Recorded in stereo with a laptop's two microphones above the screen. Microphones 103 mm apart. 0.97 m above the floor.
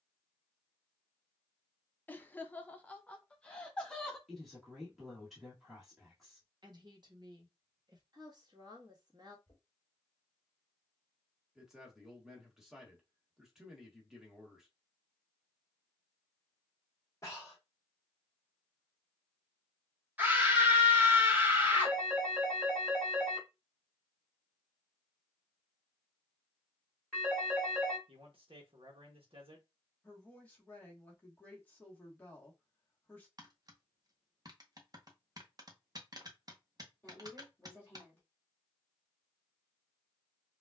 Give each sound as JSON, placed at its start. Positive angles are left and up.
{"t": 2.1, "sound": "laughter", "side_deg": 20, "distance_m": 0.6}
{"t": 4.3, "sound": "a woman speaking", "side_deg": 0, "distance_m": 1.5}
{"t": 6.6, "sound": "a woman speaking", "side_deg": -45, "distance_m": 1.0}
{"t": 8.1, "sound": "a woman speaking", "side_deg": -40, "distance_m": 1.5}
{"t": 9.5, "sound": "knocking", "side_deg": 20, "distance_m": 2.0}
{"t": 11.6, "sound": "a man speaking", "side_deg": -5, "distance_m": 1.3}
{"t": 17.2, "sound": "breathing", "side_deg": 30, "distance_m": 1.5}
{"t": 20.2, "sound": "a scream", "side_deg": -15, "distance_m": 1.4}
{"t": 21.7, "sound": "a phone ringing", "side_deg": 10, "distance_m": 2.5}
{"t": 28.1, "sound": "a man speaking", "side_deg": -65, "distance_m": 0.9}
{"t": 30.0, "sound": "a woman speaking", "side_deg": 15, "distance_m": 1.3}
{"t": 33.4, "sound": "tapping", "side_deg": -40, "distance_m": 0.8}
{"t": 37.0, "sound": "a woman speaking", "side_deg": 25, "distance_m": 2.5}